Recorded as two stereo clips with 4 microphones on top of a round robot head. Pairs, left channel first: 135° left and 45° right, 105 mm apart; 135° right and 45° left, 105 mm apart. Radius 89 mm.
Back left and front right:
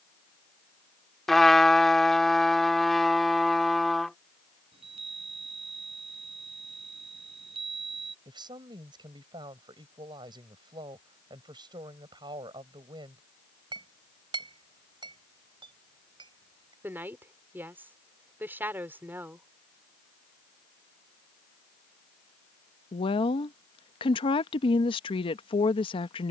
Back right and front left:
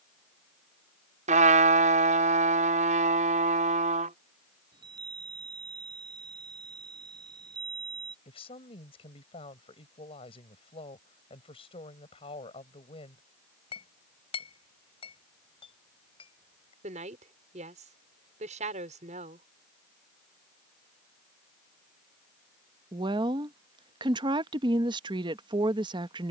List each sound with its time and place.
1.3 s a trumpet: 45° left
4.7 s a chime: 5° right
8.2 s a woman speaking: 95° right
13.7 s a clink: 95° right
16.8 s a woman speaking: 30° left
22.9 s a woman speaking: 95° left